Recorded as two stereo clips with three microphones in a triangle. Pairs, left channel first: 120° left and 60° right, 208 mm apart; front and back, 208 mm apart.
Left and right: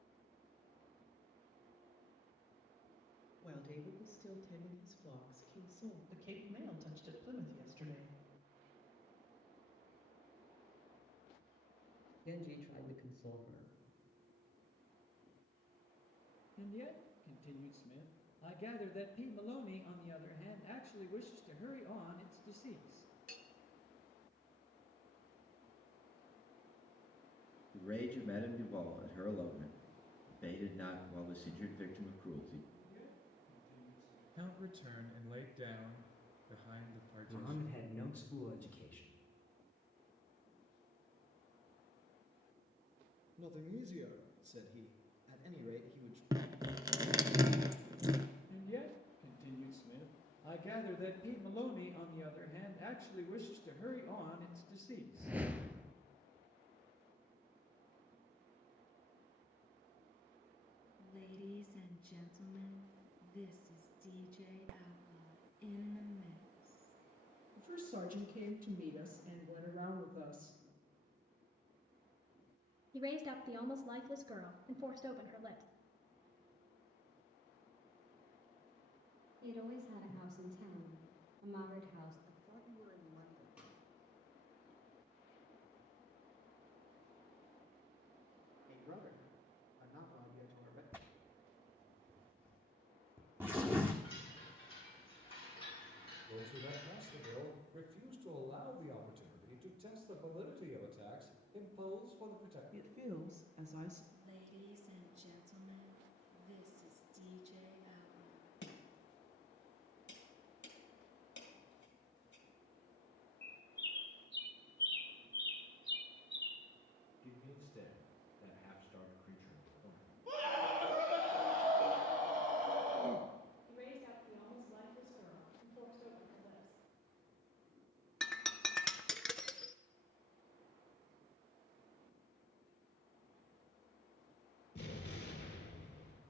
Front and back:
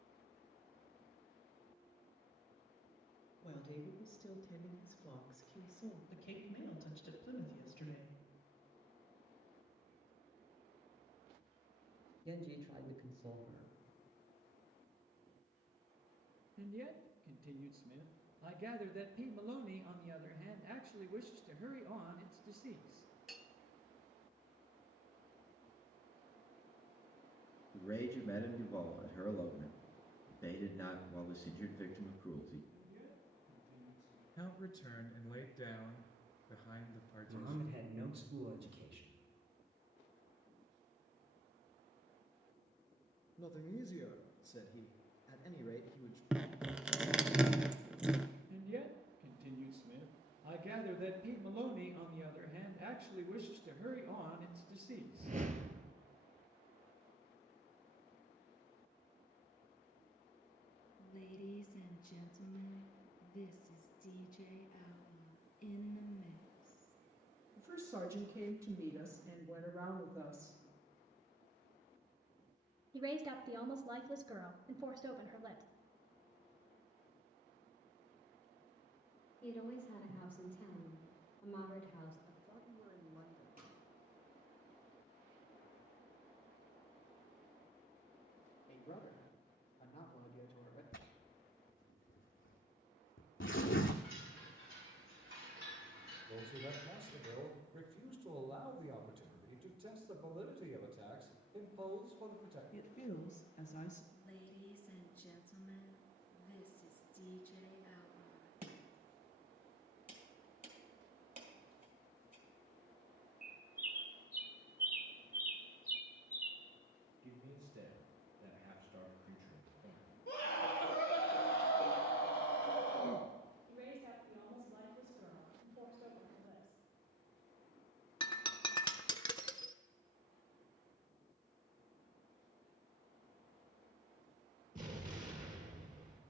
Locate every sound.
3.4 s a woman speaking: 35° left, 1.9 m; by 6.0 s 105° left, 1.8 m
6.1 s a woman speaking: 5° right, 3.5 m
12.2 s a man speaking: 130° left, 2.5 m
16.6 s a man speaking: 165° left, 1.9 m
23.3 s a bell: 90° right, 0.7 m
27.7 s a man speaking: 55° left, 1.4 m
32.7 s a man speaking: 155° left, 5 m
34.4 s a man speaking: 40° right, 1.3 m
37.3 s a man speaking: 160° right, 4 m
43.4 s a man speaking: 60° right, 1.7 m
46.3 s dripping: 100° right, 0.6 m
48.5 s a man speaking: 170° right, 2.5 m
55.2 s a whoosh: 140° right, 0.8 m
61.0 s a woman speaking: 35° left, 2.0 m
67.6 s a woman speaking: 105° right, 3 m
72.9 s a woman speaking: 120° right, 1.5 m
79.4 s a woman speaking: 80° right, 3.5 m
82.3 s a woman speaking: 125° right, 2 m
83.6 s a snare drum: 145° right, 3.5 m
88.7 s a man speaking: 60° right, 3.5 m
90.9 s tearing paper: 20° left, 1.4 m
94.0 s a chime: straight behind, 5.5 m
96.3 s a man speaking: 120° right, 3.5 m
102.7 s a woman speaking: 30° right, 1.5 m
104.1 s a woman speaking: 75° right, 1.8 m
108.6 s chopping: 135° left, 2.5 m
113.4 s a bird: 140° left, 1.5 m
117.2 s a man speaking: 160° right, 6 m
120.3 s a scream: 20° right, 2 m
123.7 s a woman speaking: 155° right, 4.5 m
128.2 s breaking glass: 35° left, 0.6 m
134.8 s an explosion: 140° left, 2.5 m